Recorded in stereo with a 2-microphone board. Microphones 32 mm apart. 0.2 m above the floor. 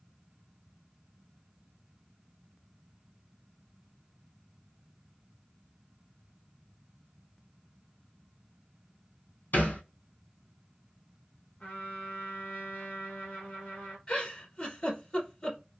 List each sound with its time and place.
9.5 s a thud: 85° left, 1.5 m
11.6 s a trumpet: 45° left (ahead or behind), 2.0 m
14.1 s a giggle: 35° left (ahead or behind), 2 m